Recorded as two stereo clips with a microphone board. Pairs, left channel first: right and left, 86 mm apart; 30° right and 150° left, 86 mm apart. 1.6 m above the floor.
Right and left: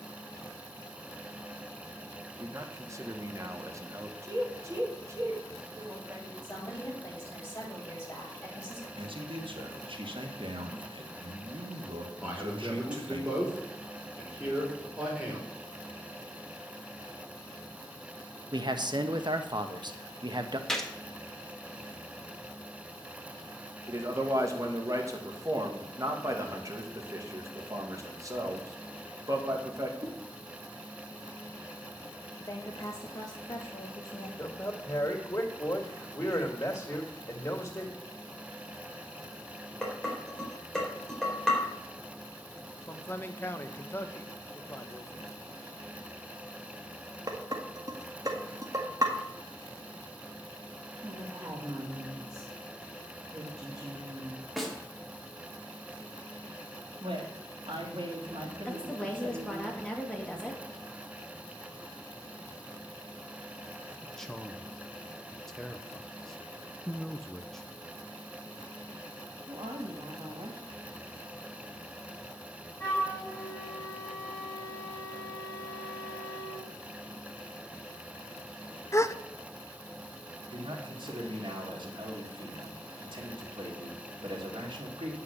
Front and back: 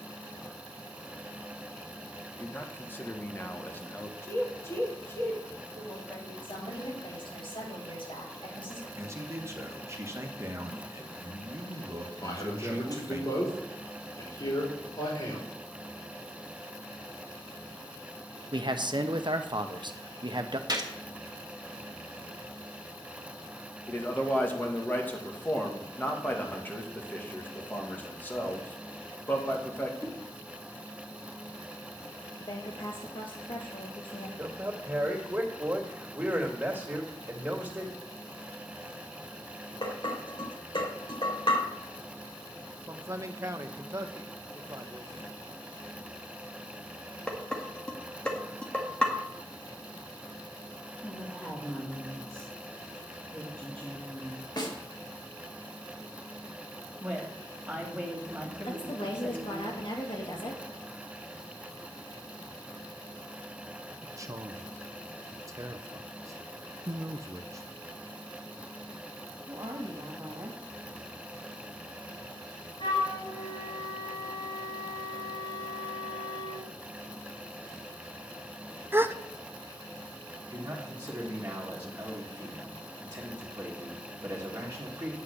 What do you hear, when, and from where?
2.4 s a man speaking: 35° left, 1.4 m
4.2 s a woman speaking: 30° left, 3.5 m
6.4 s a woman speaking: 25° right, 7 m
9.0 s a man speaking: 95° left, 1.8 m
12.2 s a man speaking: 10° left, 5 m
18.5 s a man speaking: 120° left, 1.0 m
20.7 s a gunshot: 175° right, 1.5 m
23.9 s a man speaking: 40° left, 2 m
30.0 s a whoosh: 55° left, 2.5 m
32.4 s a woman speaking: 45° right, 1.3 m
34.4 s a man speaking: 145° right, 2 m
39.8 s dishes clattering: 5° right, 4 m
42.9 s a man speaking: 155° right, 1.0 m
47.3 s dishes clattering: 50° left, 1.8 m
51.0 s a woman speaking: 30° left, 2.5 m
54.6 s a snare drum: straight ahead, 2 m
57.0 s a woman speaking: 75° left, 3.5 m
58.6 s a woman speaking: 15° right, 3 m
64.0 s a man speaking: 175° right, 0.6 m
69.5 s a woman speaking: 105° left, 2 m
72.8 s a flute: 20° right, 3 m
78.9 s a gasp: 145° right, 0.5 m
80.5 s a man speaking: 85° left, 2.5 m